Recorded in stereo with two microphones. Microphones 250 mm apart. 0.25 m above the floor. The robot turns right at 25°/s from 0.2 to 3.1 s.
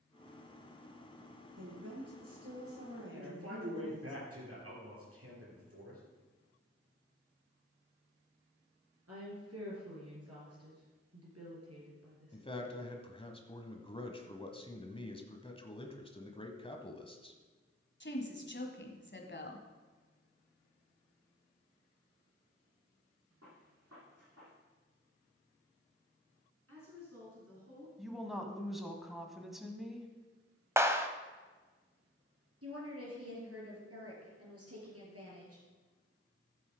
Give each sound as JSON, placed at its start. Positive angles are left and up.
{"t": 1.6, "sound": "a woman speaking", "azimuth_deg": -90, "distance_m": 5.0}
{"t": 3.1, "sound": "a man speaking", "side_deg": -65, "distance_m": 5.5}
{"t": 9.1, "sound": "a woman speaking", "side_deg": -75, "distance_m": 4.0}
{"t": 12.3, "sound": "a man speaking", "side_deg": 20, "distance_m": 1.3}
{"t": 18.0, "sound": "a woman speaking", "side_deg": 45, "distance_m": 1.7}
{"t": 23.4, "sound": "a gunshot", "side_deg": -80, "distance_m": 6.0}
{"t": 26.7, "sound": "a woman speaking", "side_deg": -65, "distance_m": 3.5}
{"t": 28.0, "sound": "a woman speaking", "side_deg": 0, "distance_m": 1.5}
{"t": 30.8, "sound": "a clap", "side_deg": -10, "distance_m": 0.8}
{"t": 32.6, "sound": "a woman speaking", "side_deg": -65, "distance_m": 4.0}